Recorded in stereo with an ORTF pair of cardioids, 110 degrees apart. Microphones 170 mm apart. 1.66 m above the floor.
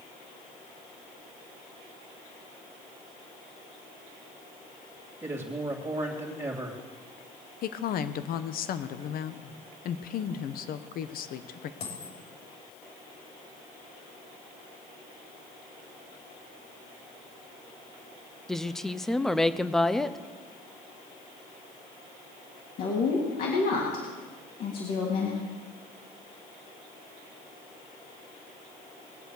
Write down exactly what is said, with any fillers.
It is more abhorrent than ever. He climbed upon the summit of the mountain and pained himself grievously to bring. Did you tease him or make him buy it? No, I did not, answered the old man.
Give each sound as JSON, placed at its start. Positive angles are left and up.
{"t": 5.2, "sound": "a man speaking", "azimuth_deg": -15, "distance_m": 2.5}
{"t": 7.6, "sound": "a woman speaking", "azimuth_deg": 60, "distance_m": 1.0}
{"t": 11.8, "sound": "a dropped coin", "azimuth_deg": 55, "distance_m": 3.5}
{"t": 18.5, "sound": "a woman speaking", "azimuth_deg": 5, "distance_m": 0.7}
{"t": 22.8, "sound": "a woman speaking", "azimuth_deg": 60, "distance_m": 3.0}